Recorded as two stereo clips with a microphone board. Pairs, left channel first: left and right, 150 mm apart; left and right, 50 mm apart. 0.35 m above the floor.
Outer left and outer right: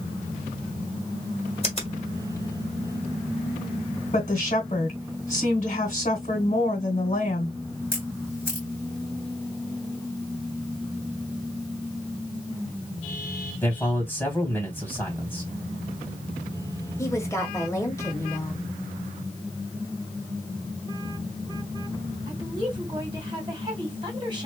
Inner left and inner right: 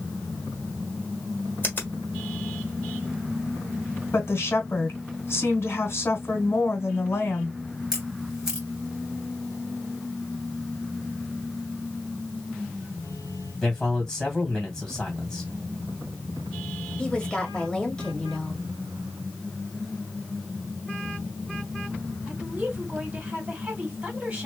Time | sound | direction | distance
1.6 | a finger snap | 40° left (ahead or behind) | 1.7 m
4.1 | a woman speaking | 50° left (ahead or behind) | 1.8 m
7.9 | a camera shutter | 15° right (ahead or behind) | 2 m
13.6 | a man speaking | 10° left (ahead or behind) | 2 m
17.0 | a woman speaking | 20° left (ahead or behind) | 1.6 m
22.3 | a woman speaking | 30° right (ahead or behind) | 2.5 m